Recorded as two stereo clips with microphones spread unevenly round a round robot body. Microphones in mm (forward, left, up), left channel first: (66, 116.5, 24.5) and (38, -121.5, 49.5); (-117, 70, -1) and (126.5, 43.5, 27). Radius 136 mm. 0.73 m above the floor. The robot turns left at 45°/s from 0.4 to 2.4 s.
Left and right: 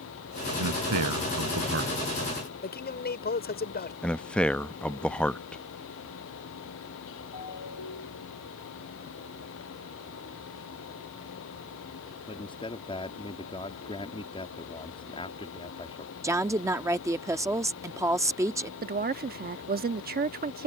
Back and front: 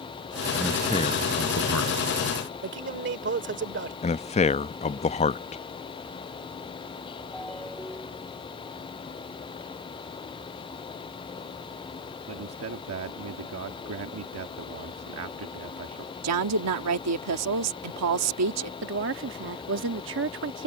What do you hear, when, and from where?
0.6 s a man speaking: 95° right; by 1.9 s 155° right
2.6 s a man speaking: 35° left
4.0 s a man speaking: 155° left
7.3 s a ringtone: 85° left
12.3 s a man speaking: 20° left
16.2 s a woman speaking: 15° right
18.8 s a woman speaking: 50° right